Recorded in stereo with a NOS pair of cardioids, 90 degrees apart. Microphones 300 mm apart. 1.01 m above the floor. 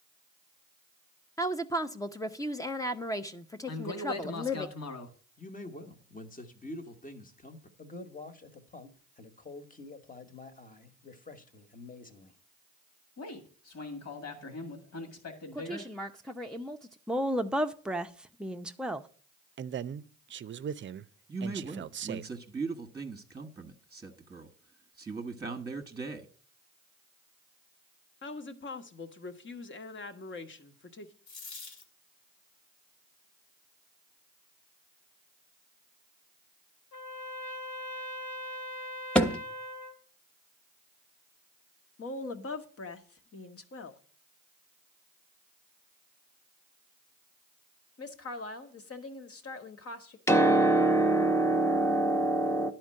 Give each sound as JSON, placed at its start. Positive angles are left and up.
{"t": 1.4, "sound": "a woman speaking", "azimuth_deg": 10, "distance_m": 0.7}
{"t": 3.7, "sound": "a man speaking", "azimuth_deg": 60, "distance_m": 2.0}
{"t": 5.4, "sound": "a man speaking", "azimuth_deg": 30, "distance_m": 1.2}
{"t": 7.8, "sound": "a man speaking", "azimuth_deg": 30, "distance_m": 1.4}
{"t": 13.2, "sound": "a man speaking", "azimuth_deg": 65, "distance_m": 2.0}
{"t": 15.5, "sound": "a woman speaking", "azimuth_deg": 0, "distance_m": 0.6}
{"t": 17.1, "sound": "a woman speaking", "azimuth_deg": -5, "distance_m": 0.6}
{"t": 19.6, "sound": "a man speaking", "azimuth_deg": -40, "distance_m": 0.6}
{"t": 21.3, "sound": "a man speaking", "azimuth_deg": -15, "distance_m": 1.2}
{"t": 28.2, "sound": "a woman speaking", "azimuth_deg": 40, "distance_m": 1.3}
{"t": 31.3, "sound": "a dropped coin", "azimuth_deg": 70, "distance_m": 1.8}
{"t": 36.9, "sound": "a trumpet", "azimuth_deg": 65, "distance_m": 2.0}
{"t": 39.1, "sound": "a thud", "azimuth_deg": 5, "distance_m": 1.0}
{"t": 42.0, "sound": "a woman speaking", "azimuth_deg": 50, "distance_m": 1.3}
{"t": 48.0, "sound": "a woman speaking", "azimuth_deg": 50, "distance_m": 1.6}
{"t": 50.3, "sound": "a piano", "azimuth_deg": 10, "distance_m": 0.8}